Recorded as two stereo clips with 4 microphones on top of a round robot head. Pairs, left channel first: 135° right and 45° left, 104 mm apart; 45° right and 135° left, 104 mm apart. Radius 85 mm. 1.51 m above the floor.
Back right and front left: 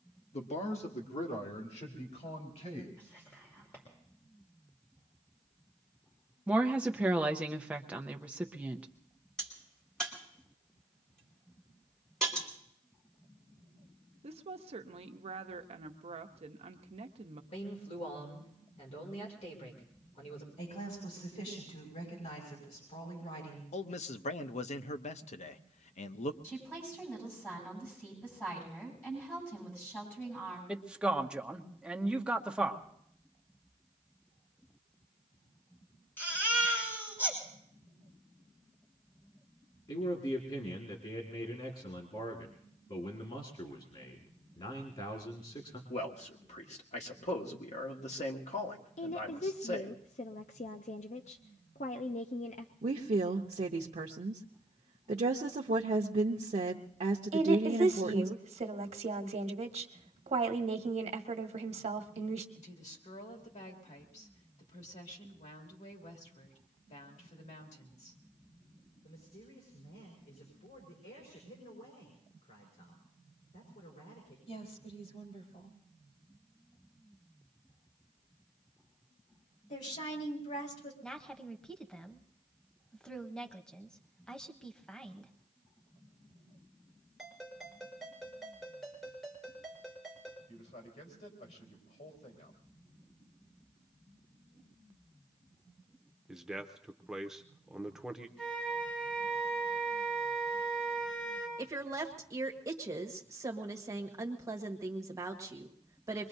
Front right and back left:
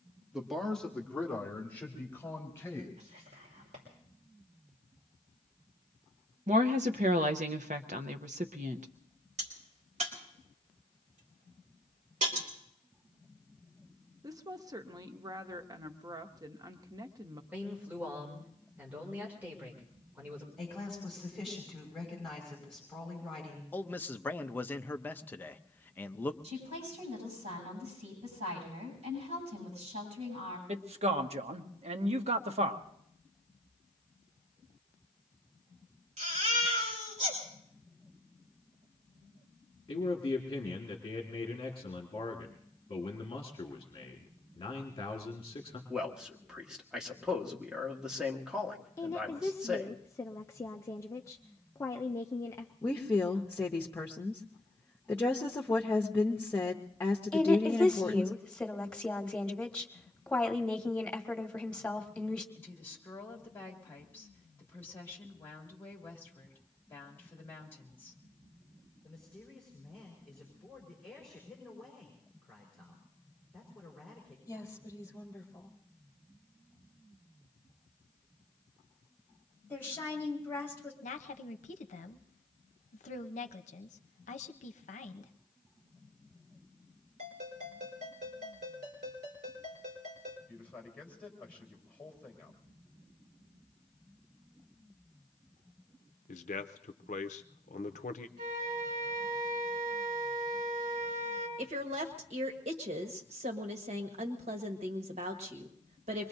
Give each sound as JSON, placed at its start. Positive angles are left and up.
{"t": 0.3, "sound": "a man speaking", "azimuth_deg": -145, "distance_m": 1.0}
{"t": 3.0, "sound": "whispering", "azimuth_deg": 155, "distance_m": 3.0}
{"t": 6.5, "sound": "a woman speaking", "azimuth_deg": 125, "distance_m": 0.6}
{"t": 9.4, "sound": "a crack", "azimuth_deg": 145, "distance_m": 3.0}
{"t": 14.2, "sound": "a woman speaking", "azimuth_deg": 75, "distance_m": 0.9}
{"t": 17.5, "sound": "a man speaking", "azimuth_deg": -155, "distance_m": 3.0}
{"t": 20.6, "sound": "a woman speaking", "azimuth_deg": -135, "distance_m": 5.5}
{"t": 23.7, "sound": "a man speaking", "azimuth_deg": -120, "distance_m": 0.6}
{"t": 26.4, "sound": "a woman speaking", "azimuth_deg": 155, "distance_m": 9.0}
{"t": 30.7, "sound": "a man speaking", "azimuth_deg": 130, "distance_m": 1.0}
{"t": 36.2, "sound": "a baby crying", "azimuth_deg": 155, "distance_m": 5.5}
{"t": 39.9, "sound": "a man speaking", "azimuth_deg": -95, "distance_m": 1.8}
{"t": 45.9, "sound": "a man speaking", "azimuth_deg": -145, "distance_m": 1.6}
{"t": 49.0, "sound": "a woman speaking", "azimuth_deg": -110, "distance_m": 0.5}
{"t": 52.8, "sound": "a woman speaking", "azimuth_deg": 25, "distance_m": 0.7}
{"t": 57.3, "sound": "a woman speaking", "azimuth_deg": 35, "distance_m": 1.2}
{"t": 62.5, "sound": "a woman speaking", "azimuth_deg": -115, "distance_m": 2.5}
{"t": 69.0, "sound": "a man speaking", "azimuth_deg": -130, "distance_m": 4.5}
{"t": 74.5, "sound": "a woman speaking", "azimuth_deg": -105, "distance_m": 4.0}
{"t": 79.7, "sound": "a woman speaking", "azimuth_deg": -115, "distance_m": 3.0}
{"t": 81.0, "sound": "a woman speaking", "azimuth_deg": -50, "distance_m": 0.8}
{"t": 87.2, "sound": "a ringtone", "azimuth_deg": 140, "distance_m": 4.5}
{"t": 90.5, "sound": "a man speaking", "azimuth_deg": -125, "distance_m": 3.5}
{"t": 96.3, "sound": "a man speaking", "azimuth_deg": -40, "distance_m": 0.6}
{"t": 98.4, "sound": "a flute", "azimuth_deg": 140, "distance_m": 4.0}
{"t": 101.6, "sound": "a woman speaking", "azimuth_deg": 110, "distance_m": 1.4}